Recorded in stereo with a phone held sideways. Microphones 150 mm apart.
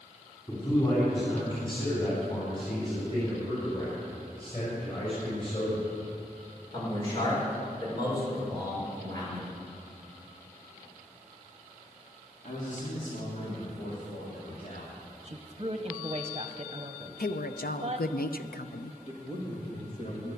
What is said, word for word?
The blue line does not consider that pharmacy as a thing of vertebrate, scent and ice cream soda. Some were sharp, but most were long and round. I was a citizen on the fourth floor of the hotel. She threw it into the wastebasket and opened. They were a jolly, good-natured company. It wouldn't be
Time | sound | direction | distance
0.5 | a man speaking | 30° left (ahead or behind) | 3.5 m
6.7 | a man speaking | 30° left (ahead or behind) | 6 m
12.4 | a man speaking | 55° left (ahead or behind) | 2.5 m
15.2 | a woman speaking | 35° right (ahead or behind) | 0.7 m
17.2 | a woman speaking | 80° left | 0.6 m
19.1 | a man speaking | 40° left (ahead or behind) | 2.5 m